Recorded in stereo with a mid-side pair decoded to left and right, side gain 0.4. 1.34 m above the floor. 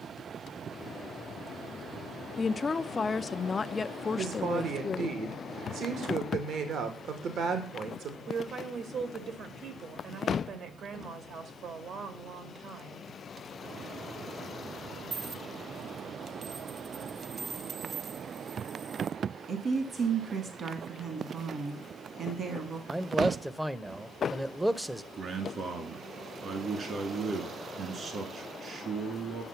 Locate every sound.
2.4 s a woman speaking: 40° left, 0.7 m
4.2 s a woman speaking: 70° right, 2.5 m
8.3 s a woman speaking: 65° right, 2 m
15.1 s a dropped coin: 55° right, 2 m
19.5 s a woman speaking: 55° right, 2.5 m
22.9 s a man speaking: 5° right, 1.0 m
25.1 s a man speaking: 55° right, 2.5 m